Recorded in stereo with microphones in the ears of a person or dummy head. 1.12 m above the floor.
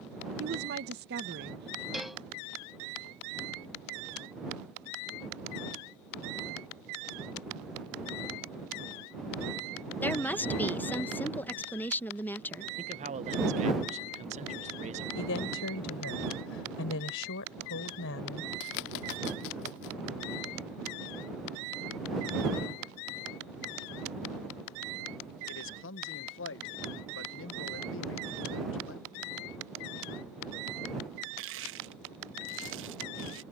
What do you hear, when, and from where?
0.4 s a woman speaking: 55° right (ahead or behind)
1.9 s a cowbell: 5° right (ahead or behind)
10.0 s a woman speaking: 10° left (ahead or behind)
12.8 s a man speaking: 35° right (ahead or behind)
15.2 s a woman speaking: 75° left (ahead or behind)
18.6 s a bird: 65° left (ahead or behind)
25.5 s a man speaking: 60° left (ahead or behind)
31.4 s crushing: 65° right (ahead or behind)